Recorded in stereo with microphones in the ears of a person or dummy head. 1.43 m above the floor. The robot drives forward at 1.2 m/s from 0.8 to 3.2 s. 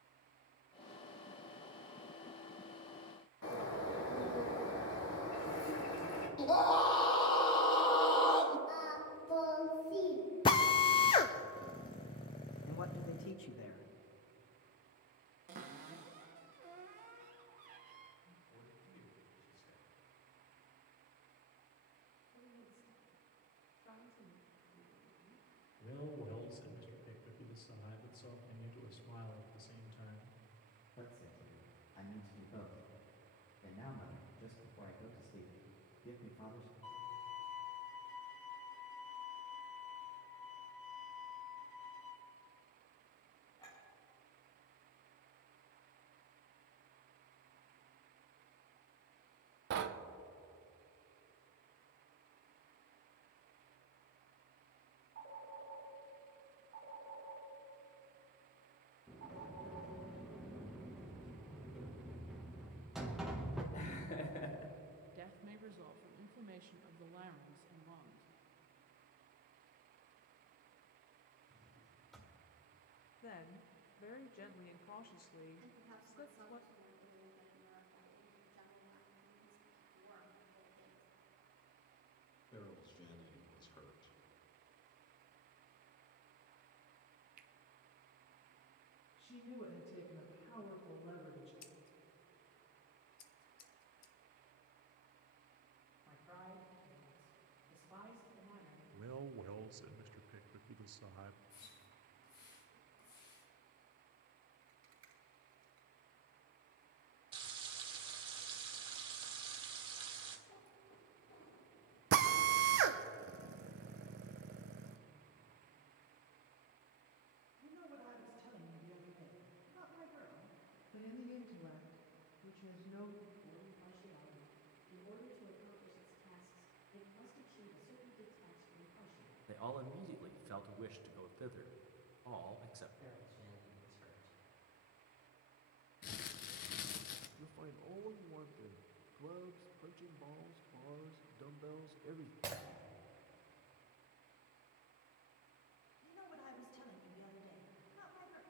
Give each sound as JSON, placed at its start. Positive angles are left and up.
{"t": 3.4, "sound": "a bird", "side_deg": 85, "distance_m": 3.0}
{"t": 6.4, "sound": "a scream", "side_deg": 25, "distance_m": 1.2}
{"t": 8.7, "sound": "singing", "side_deg": 25, "distance_m": 4.0}
{"t": 10.4, "sound": "a drill", "side_deg": 25, "distance_m": 0.5}
{"t": 12.7, "sound": "a man speaking", "side_deg": 60, "distance_m": 0.9}
{"t": 15.5, "sound": "a cupboard door", "side_deg": -40, "distance_m": 0.9}
{"t": 18.2, "sound": "a man speaking", "side_deg": 75, "distance_m": 4.5}
{"t": 22.3, "sound": "a woman speaking", "side_deg": 45, "distance_m": 4.0}
{"t": 25.8, "sound": "a man speaking", "side_deg": 50, "distance_m": 2.5}
{"t": 31.0, "sound": "a man speaking", "side_deg": 30, "distance_m": 2.0}
{"t": 36.8, "sound": "a violin", "side_deg": 25, "distance_m": 4.0}
{"t": 43.6, "sound": "a clink", "side_deg": 20, "distance_m": 5.0}
{"t": 49.7, "sound": "knocking", "side_deg": -60, "distance_m": 0.7}
{"t": 55.1, "sound": "a phone ringing", "side_deg": -65, "distance_m": 3.0}
{"t": 59.1, "sound": "a sliding door", "side_deg": 0, "distance_m": 1.4}
{"t": 63.7, "sound": "laughter", "side_deg": 40, "distance_m": 2.0}
{"t": 65.2, "sound": "a woman speaking", "side_deg": -45, "distance_m": 0.8}
{"t": 71.5, "sound": "a drawer", "side_deg": 0, "distance_m": 1.9}
{"t": 73.2, "sound": "a woman speaking", "side_deg": 40, "distance_m": 0.7}
{"t": 75.6, "sound": "a woman speaking", "side_deg": -70, "distance_m": 2.5}
{"t": 82.5, "sound": "a man speaking", "side_deg": 25, "distance_m": 1.6}
{"t": 87.4, "sound": "a finger snap", "side_deg": -45, "distance_m": 0.7}
{"t": 89.2, "sound": "a woman speaking", "side_deg": 25, "distance_m": 2.0}
{"t": 91.6, "sound": "scissors", "side_deg": 50, "distance_m": 0.9}
{"t": 96.0, "sound": "a man speaking", "side_deg": -10, "distance_m": 5.0}
{"t": 98.9, "sound": "a man speaking", "side_deg": -75, "distance_m": 0.6}
{"t": 101.5, "sound": "a splash", "side_deg": 60, "distance_m": 4.0}
{"t": 104.6, "sound": "a rattle", "side_deg": -65, "distance_m": 3.5}
{"t": 107.3, "sound": "frying", "side_deg": -30, "distance_m": 1.8}
{"t": 110.5, "sound": "a cat meowing", "side_deg": 60, "distance_m": 3.0}
{"t": 112.1, "sound": "a drill", "side_deg": -60, "distance_m": 0.7}
{"t": 117.6, "sound": "a woman speaking", "side_deg": -40, "distance_m": 2.5}
{"t": 120.9, "sound": "a woman speaking", "side_deg": 85, "distance_m": 1.3}
{"t": 123.4, "sound": "a man speaking", "side_deg": 50, "distance_m": 4.5}
{"t": 129.5, "sound": "a man speaking", "side_deg": -75, "distance_m": 0.9}
{"t": 133.0, "sound": "a man speaking", "side_deg": -15, "distance_m": 4.0}
{"t": 136.0, "sound": "crumpling", "side_deg": 45, "distance_m": 0.6}
{"t": 137.4, "sound": "a man speaking", "side_deg": -50, "distance_m": 0.7}
{"t": 142.4, "sound": "breaking glass", "side_deg": -20, "distance_m": 1.2}
{"t": 146.0, "sound": "a woman speaking", "side_deg": 85, "distance_m": 3.0}